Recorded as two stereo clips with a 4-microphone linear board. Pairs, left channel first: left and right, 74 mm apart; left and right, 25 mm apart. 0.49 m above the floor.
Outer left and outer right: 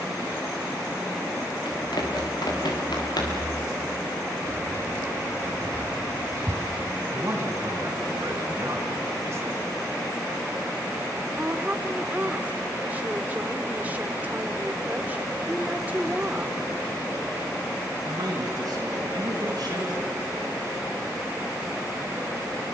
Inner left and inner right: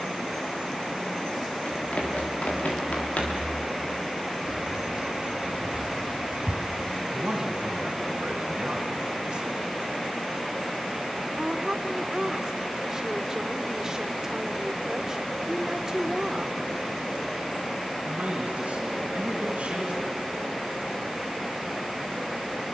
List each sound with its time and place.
1.6 s running footsteps: 70° left (ahead or behind), 7.5 m
4.5 s keys jangling: 35° right (ahead or behind), 1.8 m
7.1 s a man speaking: 40° right (ahead or behind), 5.5 m
11.4 s a woman speaking: 20° right (ahead or behind), 1.0 m
18.1 s a man speaking: 60° right (ahead or behind), 3.5 m